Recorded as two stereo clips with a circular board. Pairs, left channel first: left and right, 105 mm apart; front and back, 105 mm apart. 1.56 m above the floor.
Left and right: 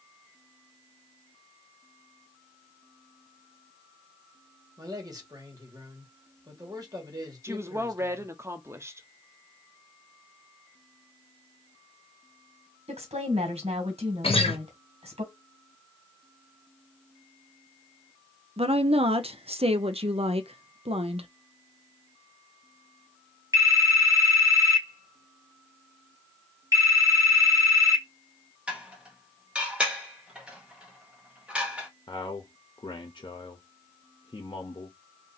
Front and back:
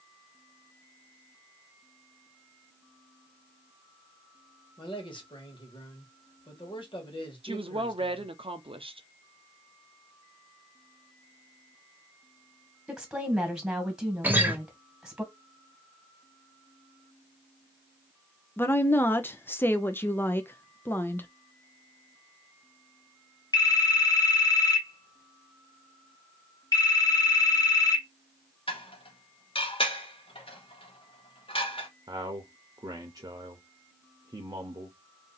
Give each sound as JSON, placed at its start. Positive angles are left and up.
{"t": 4.8, "sound": "a man speaking", "azimuth_deg": -40, "distance_m": 1.5}
{"t": 7.4, "sound": "a woman speaking", "azimuth_deg": -155, "distance_m": 0.6}
{"t": 12.9, "sound": "a woman speaking", "azimuth_deg": -100, "distance_m": 1.6}
{"t": 14.2, "sound": "a guitar", "azimuth_deg": 105, "distance_m": 0.7}
{"t": 18.6, "sound": "a woman speaking", "azimuth_deg": -70, "distance_m": 0.6}
{"t": 23.5, "sound": "a phone ringing", "azimuth_deg": -40, "distance_m": 1.2}
{"t": 28.7, "sound": "dishes clattering", "azimuth_deg": -10, "distance_m": 1.0}
{"t": 32.1, "sound": "a man speaking", "azimuth_deg": 135, "distance_m": 0.7}